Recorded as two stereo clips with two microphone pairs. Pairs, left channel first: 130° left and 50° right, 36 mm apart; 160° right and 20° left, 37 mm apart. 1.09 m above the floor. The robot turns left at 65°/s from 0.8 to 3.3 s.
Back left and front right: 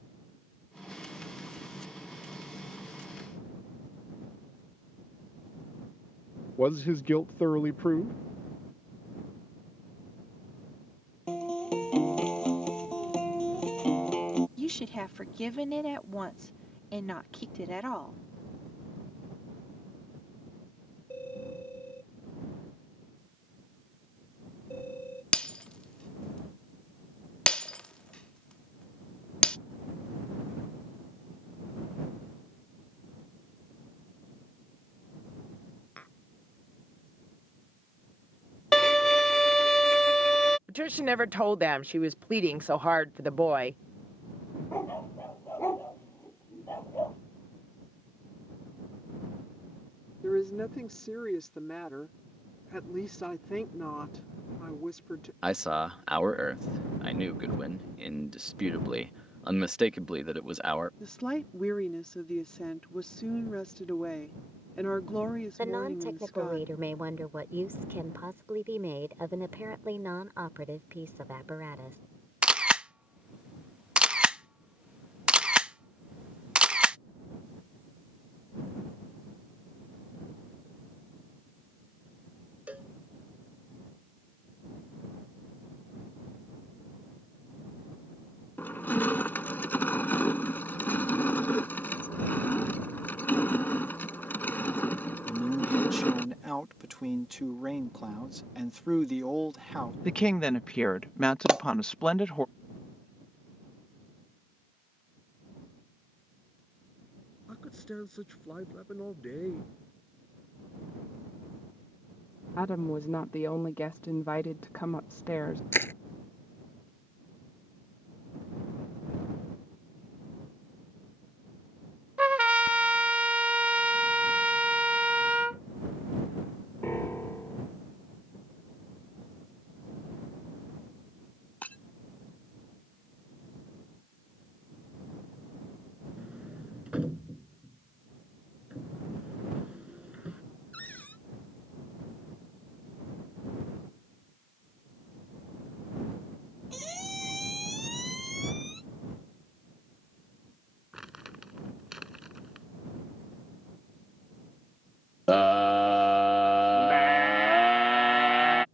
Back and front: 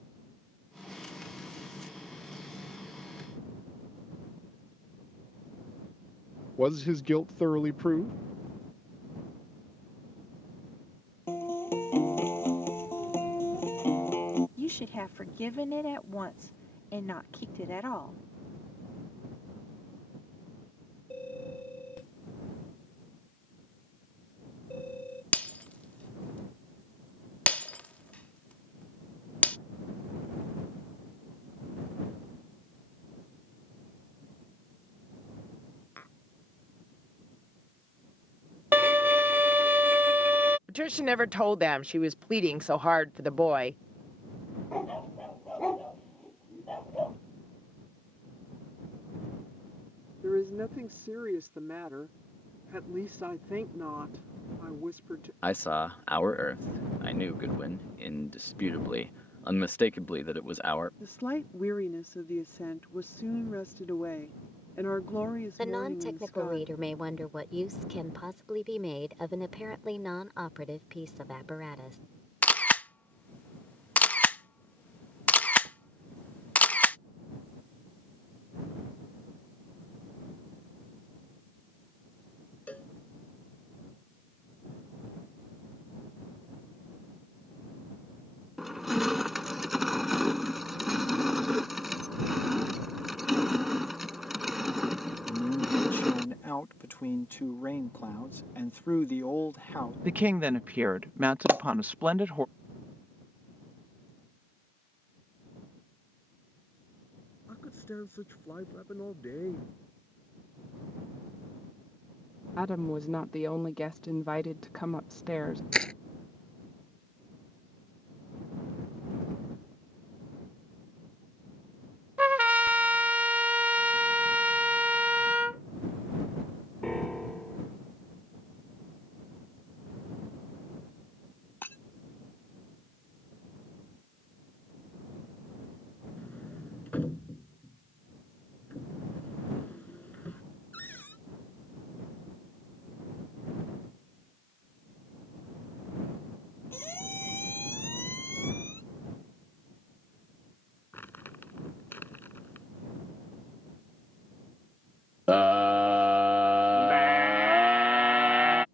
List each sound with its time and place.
6.6 s a man speaking: 125° left
11.3 s a guitar: 165° right
14.6 s a woman speaking: 160° right
21.1 s a phone ringing: 160° left
25.3 s breaking glass: 175° left
36.0 s tapping: straight behind
38.7 s a violin: 50° left
40.7 s a woman speaking: 25° right
44.7 s a dog barking: 135° left
50.2 s a woman speaking: 50° left
55.4 s a man speaking: 125° right
61.0 s a woman speaking: 165° right
65.6 s a woman speaking: 60° right
72.4 s a camera shutter: 115° right
82.7 s a cowbell: 105° right
88.6 s crushing: 105° left
95.3 s a man speaking: 140° right
100.0 s a woman speaking: 65° left
101.5 s a pop: 15° left
107.5 s a man speaking: 155° right
112.6 s a woman speaking: 130° left
115.7 s crushing: 135° left
122.2 s a trumpet: 10° right
126.8 s a piano: 130° left
131.6 s breaking glass: 175° left
136.2 s a sliding door: 110° right
140.7 s a cupboard door: 170° left
146.7 s a squeak: 145° right
150.9 s crumpling: 130° right
155.3 s a scream: 50° left